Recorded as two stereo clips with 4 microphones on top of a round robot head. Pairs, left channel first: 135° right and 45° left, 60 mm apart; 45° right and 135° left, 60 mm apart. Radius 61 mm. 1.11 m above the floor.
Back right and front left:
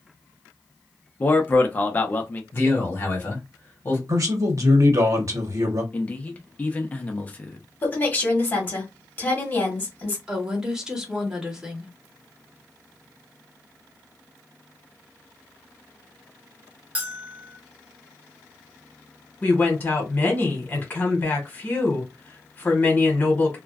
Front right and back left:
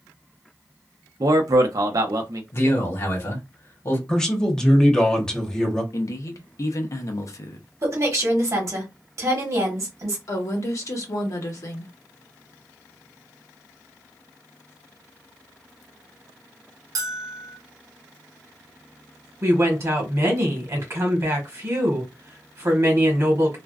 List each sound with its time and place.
1.2 s a man speaking: 160° left, 0.6 m
2.5 s a man speaking: 90° right, 1.3 m
4.1 s a man speaking: 30° left, 0.9 m
5.9 s a man speaking: 75° right, 0.6 m
7.8 s a woman speaking: 165° left, 1.2 m
10.3 s a woman speaking: 35° right, 1.0 m
16.9 s a bell: 115° left, 0.6 m
19.4 s a woman speaking: 170° left, 1.3 m